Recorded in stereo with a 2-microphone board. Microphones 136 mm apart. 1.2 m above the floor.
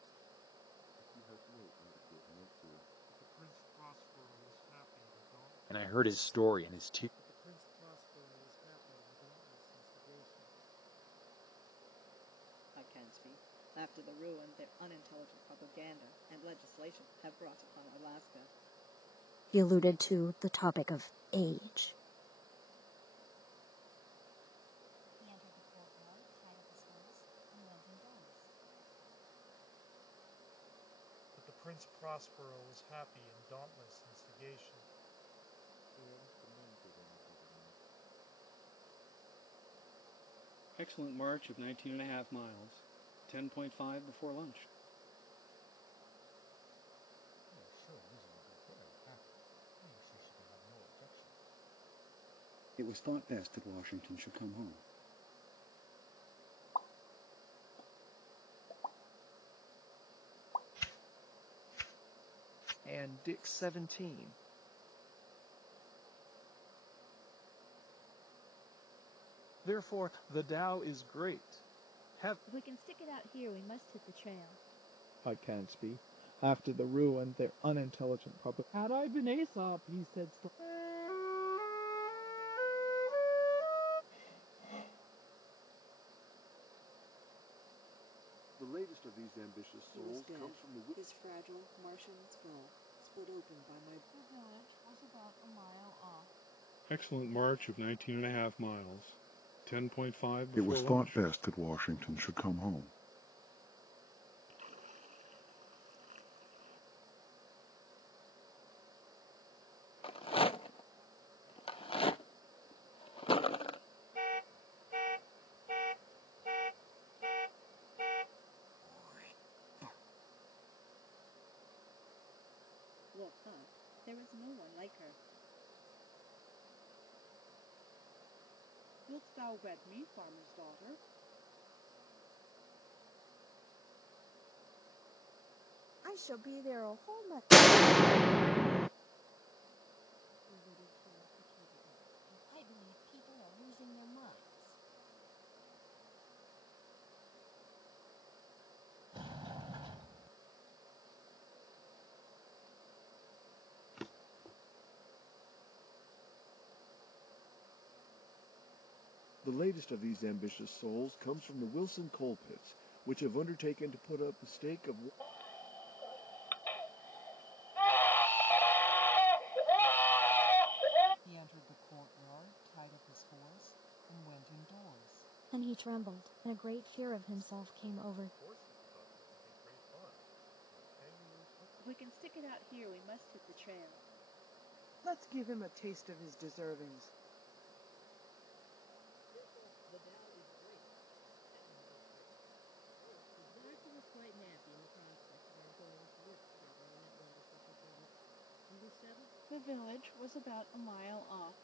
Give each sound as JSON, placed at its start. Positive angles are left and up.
{"t": 1.0, "sound": "a man speaking", "side_deg": 25}
{"t": 3.1, "sound": "a man speaking", "side_deg": 5}
{"t": 5.7, "sound": "a man speaking", "side_deg": 30}
{"t": 7.2, "sound": "a man speaking", "side_deg": -30}
{"t": 12.8, "sound": "a woman speaking", "side_deg": -85}
{"t": 19.5, "sound": "a woman speaking", "side_deg": 25}
{"t": 25.2, "sound": "a woman speaking", "side_deg": -45}
{"t": 31.4, "sound": "a man speaking", "side_deg": 0}
{"t": 36.0, "sound": "a man speaking", "side_deg": 75}
{"t": 40.8, "sound": "a man speaking", "side_deg": 65}
{"t": 47.5, "sound": "a man speaking", "side_deg": 30}
{"t": 52.8, "sound": "a man speaking", "side_deg": -85}
{"t": 56.8, "sound": "a pop", "side_deg": 70}
{"t": 60.8, "sound": "a whoosh", "side_deg": 25}
{"t": 62.9, "sound": "a man speaking", "side_deg": 10}
{"t": 69.7, "sound": "a man speaking", "side_deg": 25}
{"t": 72.5, "sound": "a woman speaking", "side_deg": 60}
{"t": 75.2, "sound": "a woman speaking", "side_deg": -60}
{"t": 78.7, "sound": "a woman speaking", "side_deg": -60}
{"t": 80.6, "sound": "a flute", "side_deg": 30}
{"t": 84.1, "sound": "sawing", "side_deg": 60}
{"t": 88.6, "sound": "a man speaking", "side_deg": -15}
{"t": 89.9, "sound": "a woman speaking", "side_deg": -70}
{"t": 94.1, "sound": "a woman speaking", "side_deg": -35}
{"t": 96.9, "sound": "a man speaking", "side_deg": 70}
{"t": 100.6, "sound": "a man speaking", "side_deg": 15}
{"t": 104.5, "sound": "a splash", "side_deg": -55}
{"t": 110.0, "sound": "a rattle", "side_deg": 40}
{"t": 114.2, "sound": "an alarm", "side_deg": -85}
{"t": 118.8, "sound": "throat clearing", "side_deg": -15}
{"t": 123.1, "sound": "a woman speaking", "side_deg": -85}
{"t": 129.1, "sound": "a woman speaking", "side_deg": -85}
{"t": 136.0, "sound": "a woman speaking", "side_deg": -20}
{"t": 137.5, "sound": "a door slam", "side_deg": 0}
{"t": 140.5, "sound": "a woman speaking", "side_deg": 0}
{"t": 142.5, "sound": "a woman speaking", "side_deg": 40}
{"t": 149.1, "sound": "a sliding door", "side_deg": -35}
{"t": 154.0, "sound": "a drawer", "side_deg": 0}
{"t": 159.4, "sound": "a man speaking", "side_deg": 85}
{"t": 165.2, "sound": "a baby crying", "side_deg": 15}
{"t": 171.2, "sound": "a woman speaking", "side_deg": 40}
{"t": 175.5, "sound": "a woman speaking", "side_deg": -35}
{"t": 178.4, "sound": "a man speaking", "side_deg": -15}
{"t": 181.8, "sound": "a woman speaking", "side_deg": -85}
{"t": 185.0, "sound": "a woman speaking", "side_deg": -20}
{"t": 189.3, "sound": "a man speaking", "side_deg": 85}
{"t": 193.5, "sound": "a woman speaking", "side_deg": 65}
{"t": 199.5, "sound": "a woman speaking", "side_deg": 65}